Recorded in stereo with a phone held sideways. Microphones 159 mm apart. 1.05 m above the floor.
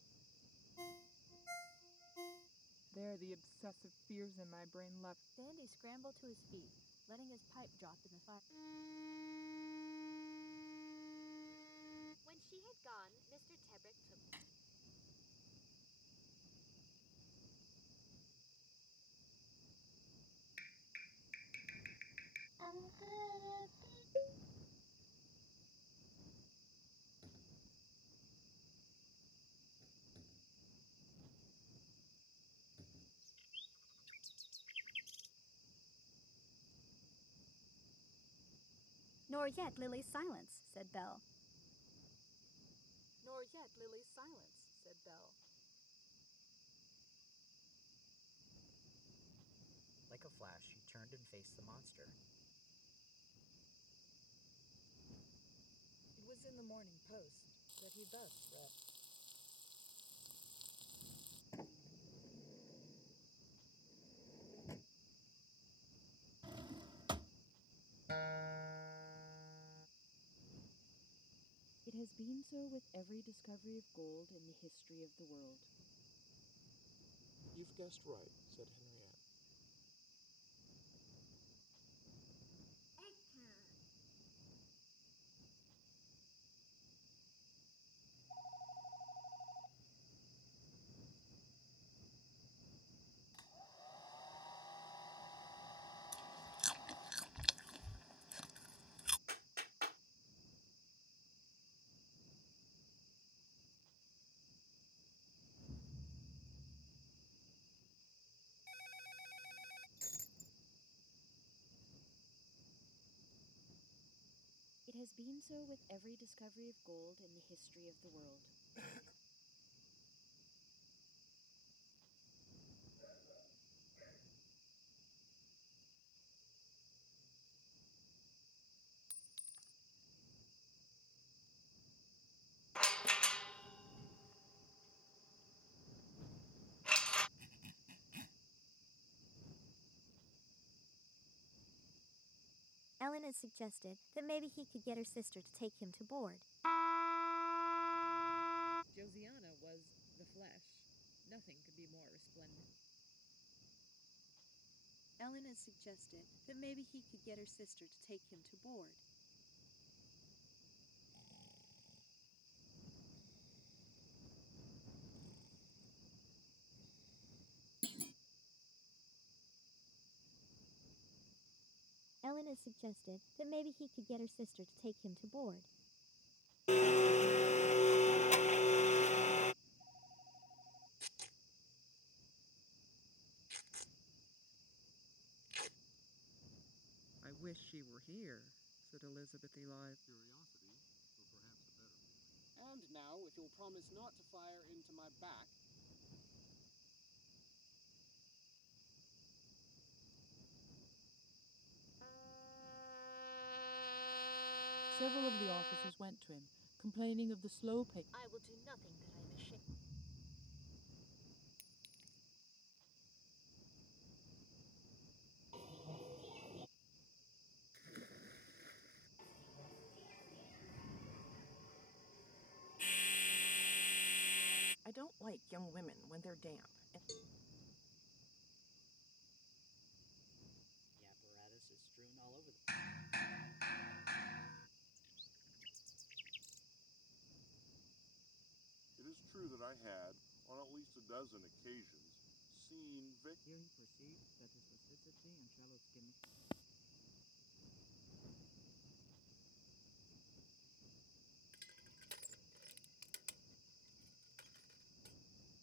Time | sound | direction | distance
0.8 | a ringtone | 20° left (ahead or behind) | ?
2.9 | a woman speaking | 5° right (ahead or behind) | ?
5.4 | a woman speaking | 25° right (ahead or behind) | ?
8.5 | a violin | 20° left (ahead or behind) | ?
12.2 | a woman speaking | 5° right (ahead or behind) | ?
14.3 | a gunshot | 10° right (ahead or behind) | ?
20.6 | a clap | 65° left (ahead or behind) | ?
22.6 | singing | 25° right (ahead or behind) | ?
24.1 | a cowbell | 65° right (ahead or behind) | ?
27.2 | a cupboard door | 25° right (ahead or behind) | ?
33.2 | a bird | 40° left (ahead or behind) | ?
39.3 | a woman speaking | 10° left (ahead or behind) | ?
43.2 | a woman speaking | 25° right (ahead or behind) | ?
50.1 | a man speaking | 15° right (ahead or behind) | ?
56.2 | a woman speaking | 60° left (ahead or behind) | ?
57.7 | frying | 30° right (ahead or behind) | ?
61.5 | a sliding door | 20° left (ahead or behind) | ?
66.4 | a drawer | 25° right (ahead or behind) | ?
68.1 | a guitar | 80° right | ?
71.9 | a woman speaking | 55° left (ahead or behind) | ?
77.5 | a woman speaking | 35° right (ahead or behind) | ?
83.0 | a child speaking | 10° left (ahead or behind) | ?
88.1 | a phone ringing | 80° left | ?
93.3 | a hair dryer | 25° left (ahead or behind) | ?
96.1 | chewing | 5° right (ahead or behind) | ?
99.3 | a clap | 70° right (ahead or behind) | ?
105.7 | a thud | 25° right (ahead or behind) | ?
108.7 | a ringtone | 70° left (ahead or behind) | ?
110.0 | breaking glass | 65° left (ahead or behind) | ?
114.9 | a woman speaking | 50° right (ahead or behind) | ?
118.8 | a cough | 60° left (ahead or behind) | ?
123.0 | a shout | 85° left | ?
129.1 | a clink | 25° left (ahead or behind) | ?
132.8 | a rattle | 5° left (ahead or behind) | ?
137.4 | a zipper | 60° right (ahead or behind) | ?
143.0 | a woman speaking | 10° right (ahead or behind) | ?
146.6 | a trumpet | 5° left (ahead or behind) | ?
148.9 | a woman speaking | 85° right | ?
155.2 | a woman speaking | 65° left (ahead or behind) | ?
161.1 | snoring | 75° left (ahead or behind) | ?
167.8 | a clunk | 30° right (ahead or behind) | ?
172.2 | a woman speaking | 40° right (ahead or behind) | ?
176.7 | a blender | 45° left (ahead or behind) | ?
179.6 | a phone ringing | 60° right (ahead or behind) | ?
181.0 | tearing paper | 70° right (ahead or behind) | ?
187.2 | a woman speaking | 10° right (ahead or behind) | ?
190.1 | a man speaking | 25° left (ahead or behind) | ?
192.6 | a man speaking | 40° right (ahead or behind) | ?
202.0 | a trumpet | 65° left (ahead or behind) | ?
204.9 | a woman speaking | 30° right (ahead or behind) | ?
208.1 | a woman speaking | 5° left (ahead or behind) | ?
209.7 | a thud | 30° right (ahead or behind) | ?
211.6 | a clink | 70° right (ahead or behind) | ?
215.5 | a bell | 45° right (ahead or behind) | ?
217.7 | a splash | 80° right | ?
219.2 | a bell | 55° left (ahead or behind) | ?
224.8 | a woman speaking | 10° left (ahead or behind) | ?
227.1 | a cowbell | 70° left (ahead or behind) | ?
231.0 | a man speaking | 55° right (ahead or behind) | ?
232.7 | hammering | 80° left | ?
235.0 | a bird | 65° left (ahead or behind) | ?
239.0 | a man speaking | 25° right (ahead or behind) | ?
243.4 | a man speaking | 55° left (ahead or behind) | ?
246.2 | a crack | 30° left (ahead or behind) | ?
251.5 | crushing | 80° right | ?